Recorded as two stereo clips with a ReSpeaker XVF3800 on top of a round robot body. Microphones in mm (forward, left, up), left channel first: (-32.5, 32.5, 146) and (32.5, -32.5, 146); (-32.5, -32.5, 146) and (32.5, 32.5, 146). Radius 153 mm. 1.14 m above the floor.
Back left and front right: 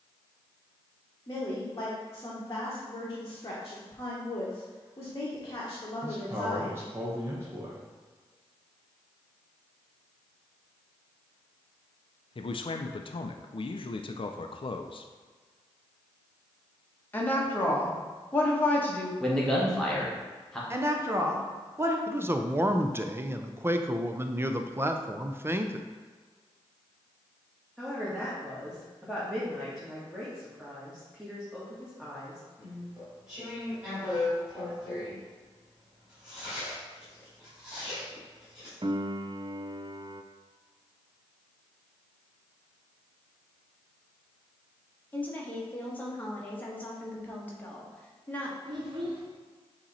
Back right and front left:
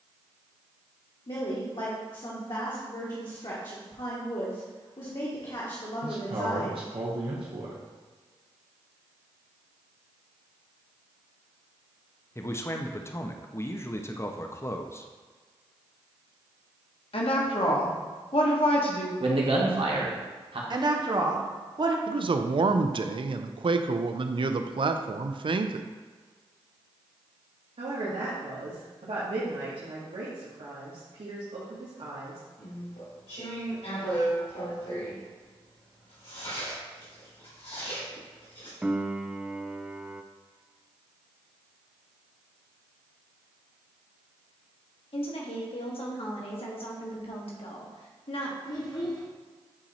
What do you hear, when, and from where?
1.3 s a woman speaking: 170° right, 1.4 m
6.0 s a man speaking: 20° left, 1.0 m
12.3 s a man speaking: 160° left, 0.5 m
17.1 s a woman speaking: 155° right, 1.3 m
19.2 s a man speaking: 50° left, 1.7 m
20.7 s a woman speaking: 15° left, 1.0 m
22.1 s a man speaking: 20° left, 0.5 m
27.8 s a woman speaking: 40° left, 1.5 m
32.6 s chewing: 130° right, 3 m
38.8 s a piano: 30° right, 0.6 m
45.1 s a woman speaking: 155° right, 1.4 m
48.6 s a child speaking: 85° right, 1.4 m